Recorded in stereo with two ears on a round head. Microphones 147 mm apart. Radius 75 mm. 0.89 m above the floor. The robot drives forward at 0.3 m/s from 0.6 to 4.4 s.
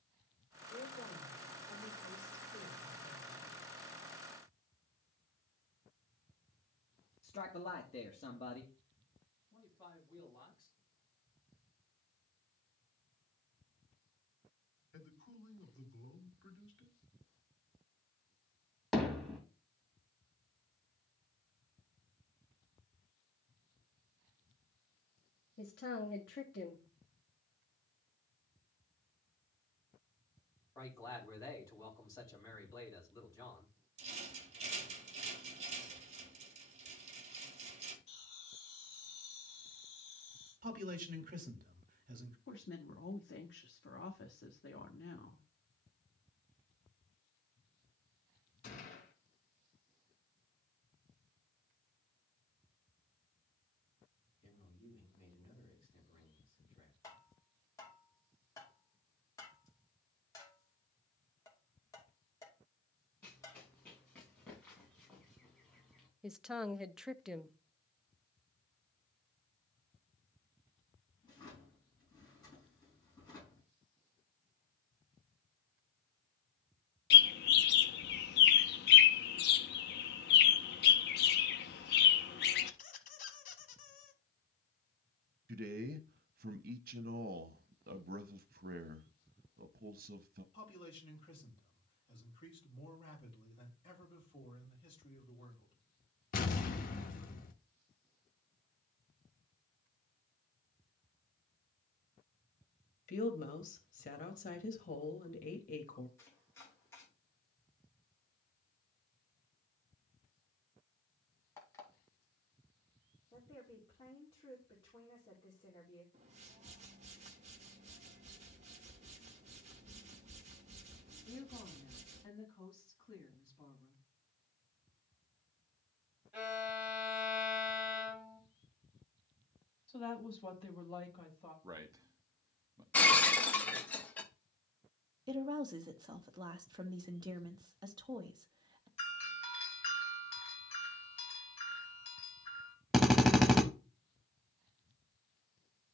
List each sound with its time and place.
0.7 s a woman speaking: 60° left (ahead or behind), 4 m; by 3.5 s 50° left (ahead or behind), 4 m
7.2 s a man speaking: 40° left (ahead or behind), 1.3 m
9.5 s a man speaking: 30° left (ahead or behind), 5.5 m
14.9 s a man speaking: 80° left, 2.5 m
18.9 s hammering: centre (ahead or behind), 2 m
25.6 s a woman speaking: 65° left (ahead or behind), 1.4 m
30.8 s a man speaking: 20° left (ahead or behind), 4.5 m
34.0 s a rattle: 40° right (ahead or behind), 1.5 m
38.1 s laughter: 40° left (ahead or behind), 2.5 m
40.6 s a man speaking: 55° right (ahead or behind), 1.5 m
42.5 s a woman speaking: 80° left, 1.1 m
48.6 s a gunshot: 55° left (ahead or behind), 2 m
54.4 s a man speaking: 30° left (ahead or behind), 7 m
57.0 s tapping: 20° left (ahead or behind), 2.5 m
63.2 s running footsteps: 10° left (ahead or behind), 7 m; by 66.1 s 5° left (ahead or behind), 4.5 m
66.2 s a woman speaking: 5° right (ahead or behind), 0.5 m
71.2 s a drawer: 25° left (ahead or behind), 6 m
77.1 s a bird: 70° left (ahead or behind), 0.7 m
82.7 s a squeak: 55° left (ahead or behind), 1.3 m
85.5 s a man speaking: 60° right (ahead or behind), 0.8 m
90.5 s a man speaking: 35° left (ahead or behind), 5 m
96.3 s an explosion: 55° left (ahead or behind), 1.1 m
103.1 s a woman speaking: 50° left (ahead or behind), 1.3 m
106.2 s chopping: 15° left (ahead or behind), 3.5 m
111.6 s an alarm clock: 20° left (ahead or behind), 2.5 m
113.3 s a woman speaking: 35° left (ahead or behind), 2.5 m
116.1 s a whoosh: 45° right (ahead or behind), 1.2 m
121.2 s a woman speaking: 30° left (ahead or behind), 5 m
126.3 s a violin: 10° right (ahead or behind), 2.5 m
129.9 s a woman speaking: 35° left (ahead or behind), 3.5 m
131.6 s a man speaking: 20° right (ahead or behind), 0.9 m
132.9 s breaking glass: 10° left (ahead or behind), 0.7 m
135.3 s a woman speaking: 25° right (ahead or behind), 1.1 m
139.0 s a doorbell: 35° left (ahead or behind), 1.7 m
142.9 s a drill: centre (ahead or behind), 0.7 m